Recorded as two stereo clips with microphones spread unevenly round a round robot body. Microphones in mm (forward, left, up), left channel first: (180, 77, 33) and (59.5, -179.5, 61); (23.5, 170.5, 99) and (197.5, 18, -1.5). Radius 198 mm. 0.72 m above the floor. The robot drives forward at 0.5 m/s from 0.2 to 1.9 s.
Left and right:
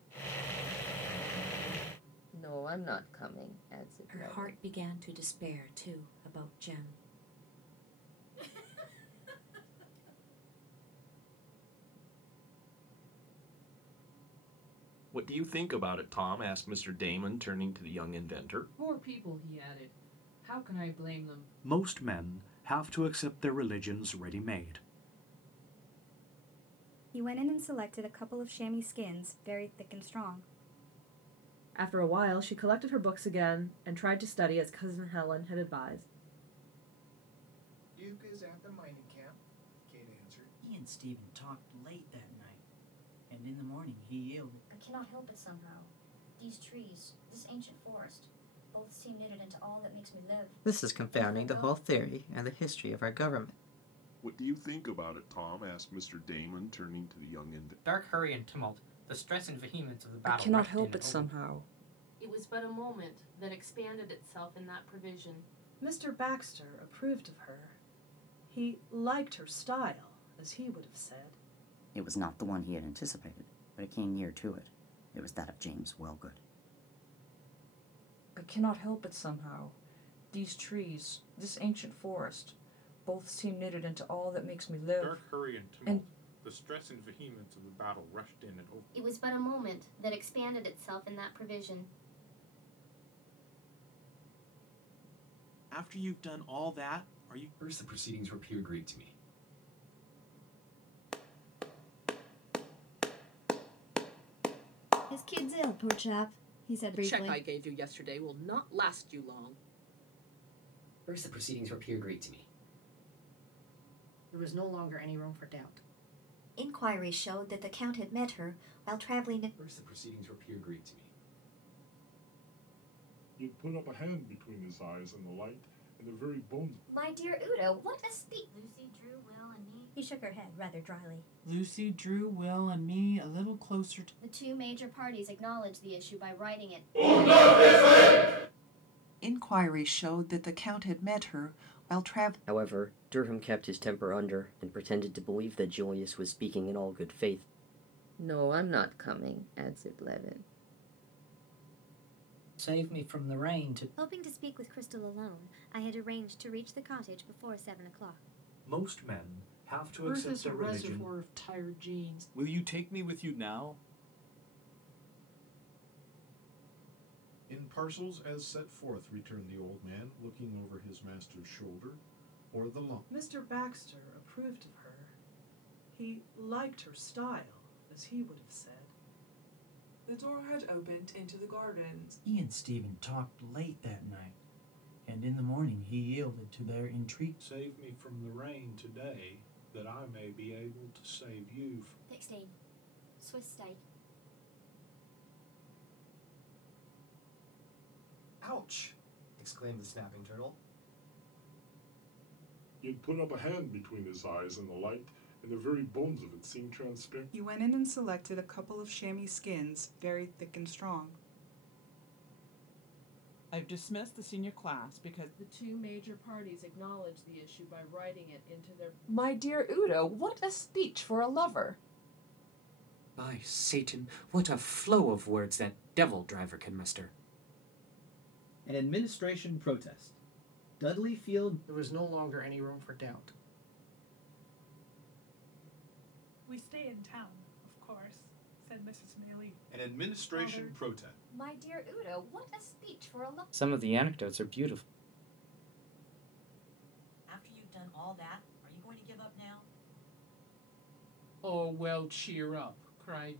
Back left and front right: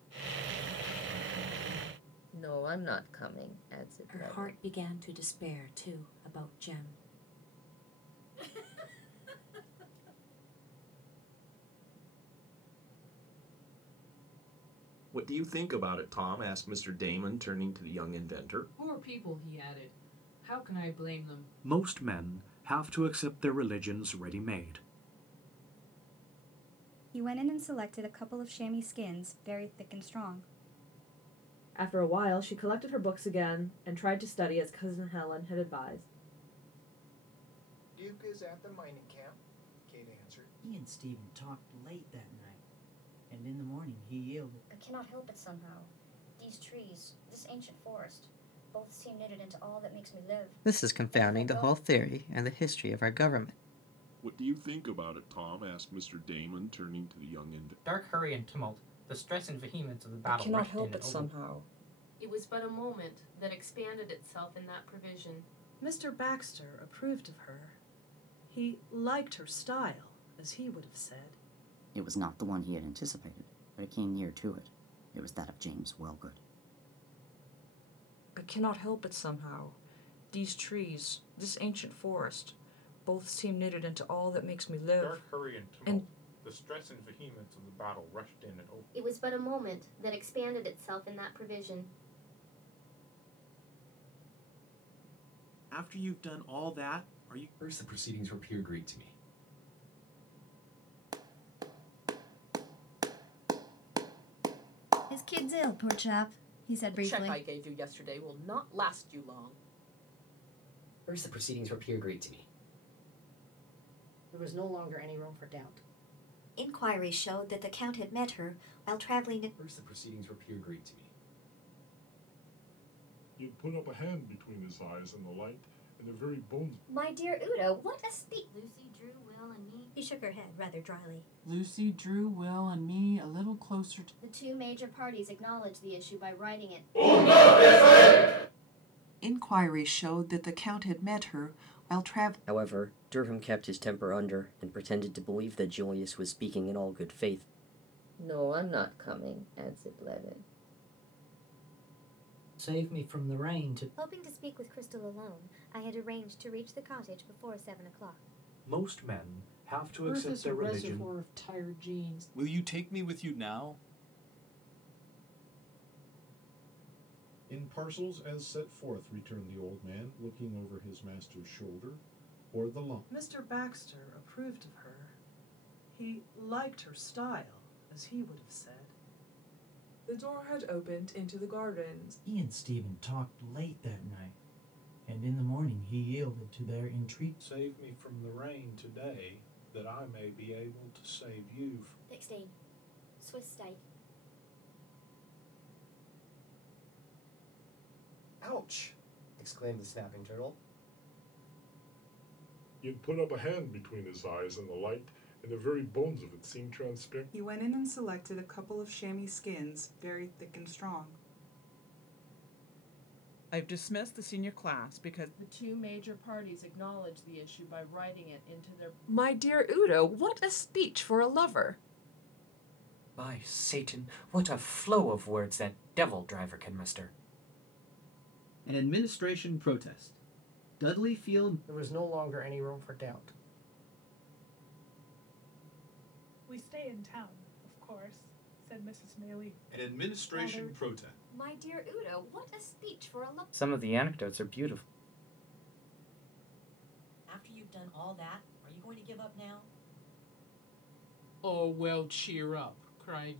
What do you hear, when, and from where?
2.3 s a woman speaking: 115° left, 0.6 m
4.1 s a woman speaking: 175° right, 0.8 m
8.3 s a giggle: straight behind, 3 m
15.1 s a man speaking: 25° right, 1.1 m
18.8 s a woman speaking: 170° left, 1.4 m
21.6 s a man speaking: 10° right, 1.0 m
27.1 s a woman speaking: 25° right, 0.7 m
31.8 s a woman speaking: 140° right, 0.5 m
38.0 s a man speaking: 175° right, 2.5 m
40.6 s a man speaking: 120° right, 1.6 m
44.7 s a woman speaking: 170° right, 3 m
50.6 s a man speaking: 70° left, 0.6 m
54.2 s a man speaking: 5° right, 0.7 m
57.9 s a man speaking: 110° right, 1.6 m
60.3 s a woman speaking: 65° right, 0.7 m
62.2 s a woman speaking: 150° left, 1.8 m
65.8 s a woman speaking: 170° left, 1.0 m
72.0 s a man speaking: 5° right, 0.7 m
78.4 s a woman speaking: 140° left, 0.8 m
85.0 s a man speaking: 120° right, 1.1 m
88.9 s a woman speaking: 130° right, 1.9 m
95.7 s a man speaking: 5° right, 1.1 m
97.6 s a man speaking: 165° right, 2.5 m
101.1 s a clap: 15° right, 0.6 m
105.1 s a woman speaking: 85° left, 0.8 m
106.9 s a woman speaking: 70° right, 0.9 m
111.1 s a man speaking: 175° left, 2 m
114.3 s a man speaking: 120° right, 2 m
116.6 s a woman speaking: 165° left, 1.3 m
119.6 s a man speaking: 175° left, 1.5 m
123.4 s a man speaking: 160° left, 1.3 m
126.9 s a woman speaking: 170° right, 2 m
128.5 s a woman speaking: straight behind, 3 m
130.0 s a woman speaking: 145° left, 1.1 m
131.4 s a woman speaking: 55° right, 1.3 m
134.2 s a woman speaking: 130° right, 2.5 m
136.9 s a shout: 175° right, 1.9 m
139.2 s a woman speaking: 20° right, 0.9 m
142.5 s a man speaking: 25° right, 0.5 m
148.2 s a woman speaking: 65° right, 0.6 m
152.6 s a man speaking: 110° right, 1.4 m
154.0 s a woman speaking: 85° right, 0.7 m
158.7 s a man speaking: 140° right, 2.5 m
160.1 s a woman speaking: 125° right, 2.5 m
162.3 s a man speaking: 25° right, 0.7 m
167.5 s a man speaking: 120° right, 1.7 m
173.1 s a woman speaking: 175° right, 1.5 m
180.1 s a woman speaking: 150° right, 2.5 m
182.2 s a man speaking: 105° right, 1.3 m
187.4 s a man speaking: 175° right, 2.5 m
192.1 s a woman speaking: 165° right, 1.5 m
198.4 s a man speaking: 170° right, 3 m
202.8 s a man speaking: 155° right, 2 m
207.3 s a woman speaking: 130° right, 1.0 m
213.5 s a woman speaking: 75° left, 0.5 m
215.4 s a woman speaking: 100° left, 0.8 m
219.1 s a woman speaking: 115° left, 0.5 m
223.2 s a man speaking: 90° right, 1.0 m
228.7 s a man speaking: 100° left, 1.0 m
231.7 s a man speaking: 120° right, 1.5 m
236.5 s a woman speaking: 110° right, 1.5 m
239.7 s a man speaking: 170° left, 2 m
241.3 s a woman speaking: 150° left, 1.2 m
243.5 s a man speaking: 65° right, 0.6 m
247.3 s a man speaking: 175° right, 3 m
251.4 s a woman speaking: 160° left, 1.1 m